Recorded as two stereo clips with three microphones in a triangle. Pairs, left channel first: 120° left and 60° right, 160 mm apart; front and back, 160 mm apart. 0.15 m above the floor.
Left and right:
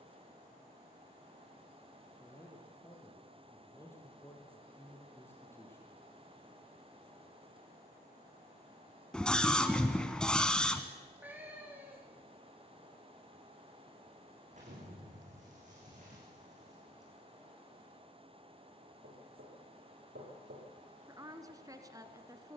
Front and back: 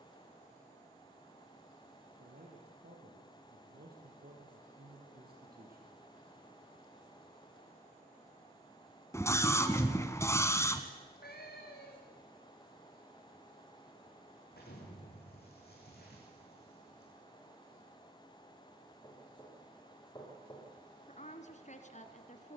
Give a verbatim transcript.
The Native Republic was once a British Indian institution. Her arms were stretched up at their full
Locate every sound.
2.2 s a man speaking: 165° right, 4.5 m
9.1 s a scream: 45° left, 1.0 m
10.9 s a cat meowing: 20° left, 5 m
14.5 s an explosion: 20° right, 5.5 m
19.0 s knocking: 65° right, 4 m
21.1 s a woman speaking: straight ahead, 1.5 m